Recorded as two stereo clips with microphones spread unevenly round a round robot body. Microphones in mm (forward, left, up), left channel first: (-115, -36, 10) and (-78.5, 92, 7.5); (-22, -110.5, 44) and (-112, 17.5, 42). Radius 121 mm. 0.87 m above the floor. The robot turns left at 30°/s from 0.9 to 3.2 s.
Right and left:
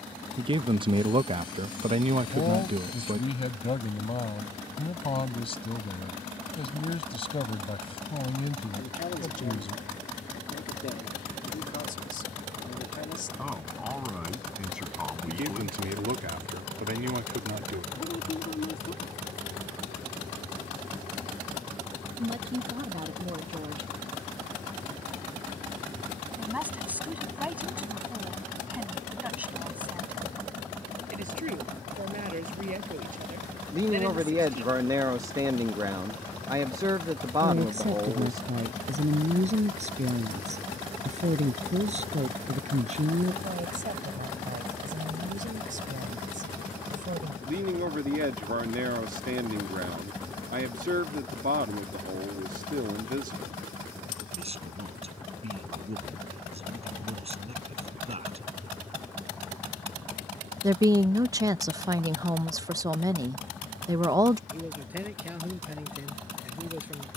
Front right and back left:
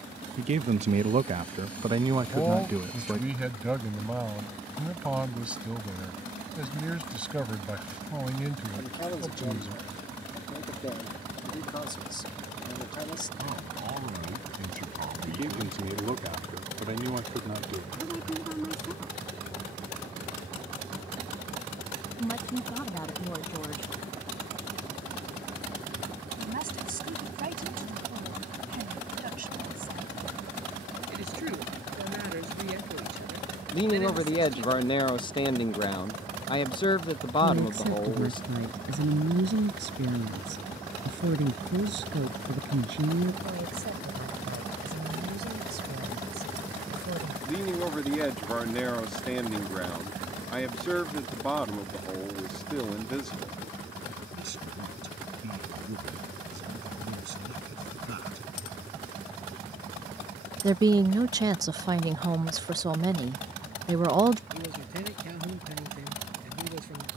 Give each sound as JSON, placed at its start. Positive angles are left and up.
{"t": 0.4, "sound": "a man speaking", "azimuth_deg": 110}
{"t": 2.2, "sound": "a man speaking", "azimuth_deg": -120}
{"t": 8.8, "sound": "a man speaking", "azimuth_deg": -115}
{"t": 13.4, "sound": "a man speaking", "azimuth_deg": 160}
{"t": 15.3, "sound": "a man speaking", "azimuth_deg": 65}
{"t": 17.9, "sound": "a woman speaking", "azimuth_deg": -145}
{"t": 22.2, "sound": "a woman speaking", "azimuth_deg": 20}
{"t": 26.4, "sound": "a woman speaking", "azimuth_deg": 150}
{"t": 31.1, "sound": "a woman speaking", "azimuth_deg": 95}
{"t": 33.7, "sound": "a man speaking", "azimuth_deg": 5}
{"t": 37.4, "sound": "a woman speaking", "azimuth_deg": 105}
{"t": 43.4, "sound": "a woman speaking", "azimuth_deg": 90}
{"t": 47.5, "sound": "a man speaking", "azimuth_deg": 35}
{"t": 54.3, "sound": "a man speaking", "azimuth_deg": 110}
{"t": 60.6, "sound": "a woman speaking", "azimuth_deg": 95}
{"t": 64.5, "sound": "a man speaking", "azimuth_deg": 150}